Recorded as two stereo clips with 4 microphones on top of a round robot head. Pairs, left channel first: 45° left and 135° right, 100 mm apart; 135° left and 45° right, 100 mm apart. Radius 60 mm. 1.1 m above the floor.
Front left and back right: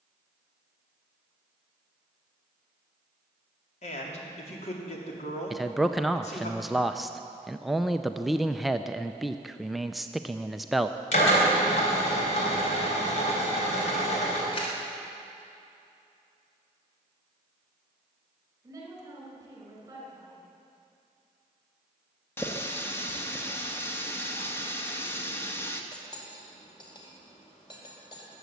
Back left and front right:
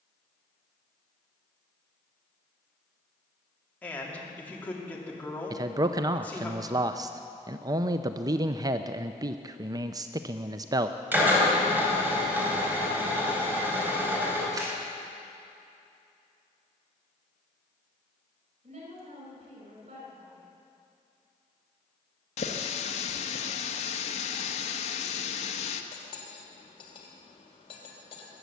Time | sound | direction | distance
3.8 | a man speaking | 60° left | 3 m
5.5 | a man speaking | 45° right | 0.5 m
11.1 | a drill | 25° left | 3.5 m
14.5 | a camera shutter | 10° left | 3.5 m
18.6 | a woman speaking | 75° right | 4.5 m
22.4 | a running tap | 115° left | 1.0 m
25.9 | cutlery clinking | 95° left | 3 m